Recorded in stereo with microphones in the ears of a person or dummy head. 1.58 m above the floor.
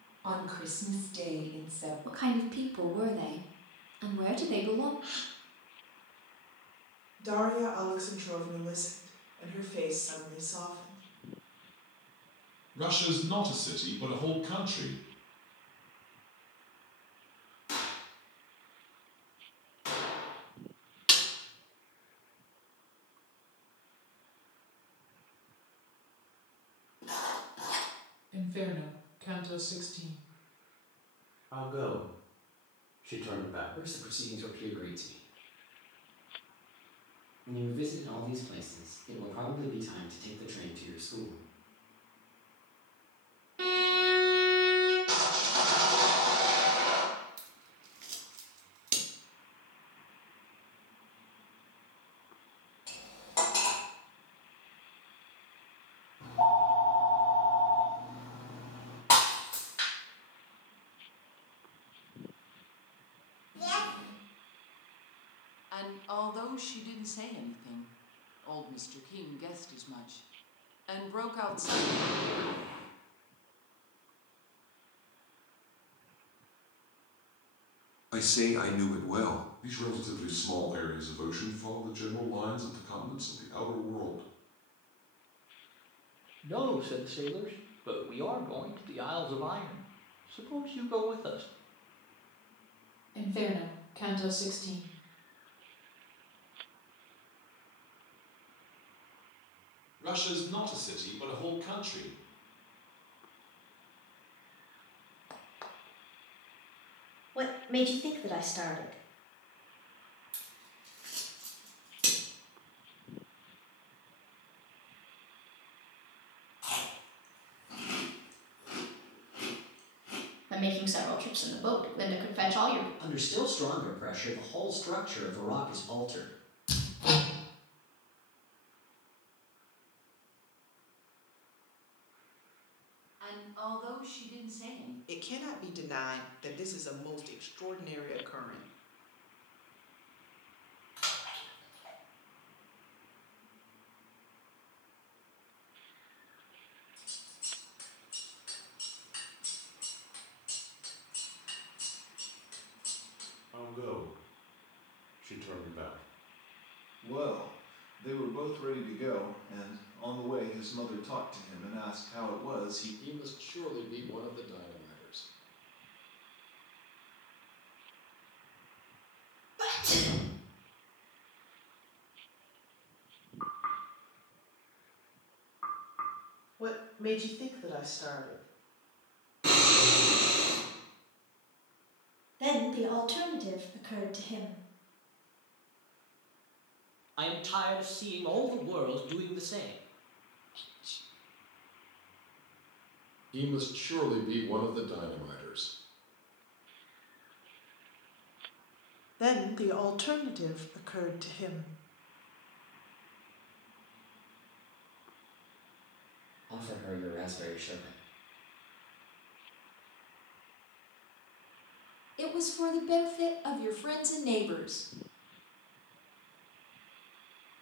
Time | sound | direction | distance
0.2 | a woman speaking | 20° right (ahead or behind) | 1.9 m
2.0 | a woman speaking | 60° right (ahead or behind) | 0.7 m
5.0 | a gasp | 15° right (ahead or behind) | 2 m
7.2 | a woman speaking | 15° right (ahead or behind) | 1.7 m
12.8 | a man speaking | 20° right (ahead or behind) | 2 m
17.7 | a gunshot | 50° left (ahead or behind) | 0.9 m
21.1 | a snare drum | 5° left (ahead or behind) | 1.0 m
27.0 | writing | 50° left (ahead or behind) | 1.1 m
28.3 | a woman speaking | 55° right (ahead or behind) | 1.4 m
31.5 | a man speaking | 15° right (ahead or behind) | 0.8 m
33.8 | a man speaking | 10° left (ahead or behind) | 0.6 m
37.5 | a man speaking | 20° right (ahead or behind) | 0.9 m
43.6 | a violin | 50° right (ahead or behind) | 0.8 m
45.1 | sawing | 25° right (ahead or behind) | 1.1 m
47.4 | scissors | 40° right (ahead or behind) | 0.8 m
52.9 | cutlery clinking | 25° left (ahead or behind) | 1.2 m
56.2 | a phone ringing | 30° left (ahead or behind) | 0.6 m
59.1 | breaking glass | 20° left (ahead or behind) | 1.4 m
63.5 | a child speaking | 40° left (ahead or behind) | 0.9 m
65.7 | a woman speaking | 75° left (ahead or behind) | 0.6 m
71.6 | an explosion | 5° right (ahead or behind) | 0.9 m
78.1 | a man speaking | 65° left (ahead or behind) | 0.7 m
79.6 | a man speaking | 50° left (ahead or behind) | 1.4 m
86.4 | a man speaking | 10° right (ahead or behind) | 0.7 m
93.2 | a woman speaking | 20° left (ahead or behind) | 1.2 m
100.0 | a man speaking | centre (ahead or behind) | 2.0 m
105.3 | a crack | 15° left (ahead or behind) | 0.6 m
107.3 | a woman speaking | 10° left (ahead or behind) | 1.2 m
110.3 | scissors | 30° right (ahead or behind) | 0.9 m
116.6 | chewing | 65° left (ahead or behind) | 1.3 m
120.5 | a woman speaking | 55° right (ahead or behind) | 0.6 m
123.0 | a man speaking | 35° left (ahead or behind) | 2 m
126.7 | hammering | 50° left (ahead or behind) | 0.7 m
133.2 | a woman speaking | 45° right (ahead or behind) | 1.7 m
135.1 | a woman speaking | 75° left (ahead or behind) | 0.8 m
141.0 | a splash | 15° left (ahead or behind) | 2.0 m
147.0 | scissors | 40° left (ahead or behind) | 1.4 m
153.5 | a man speaking | 30° right (ahead or behind) | 0.7 m
157.0 | a man speaking | 10° left (ahead or behind) | 1.5 m
163.0 | a man speaking | 35° left (ahead or behind) | 0.9 m
169.6 | a sneeze | 35° right (ahead or behind) | 1.6 m
173.4 | knocking | 10° left (ahead or behind) | 1.0 m
176.6 | a woman speaking | 25° left (ahead or behind) | 1.8 m
179.4 | snoring | 40° right (ahead or behind) | 1.4 m
182.4 | a woman speaking | 45° right (ahead or behind) | 1.3 m
187.2 | a man speaking | 55° right (ahead or behind) | 0.5 m
190.6 | whispering | 80° left | 0.6 m
193.3 | a man speaking | 40° right (ahead or behind) | 0.5 m
199.2 | a woman speaking | 60° left (ahead or behind) | 0.5 m
206.5 | a man speaking | 30° right (ahead or behind) | 2 m
212.2 | a woman speaking | 80° left | 0.8 m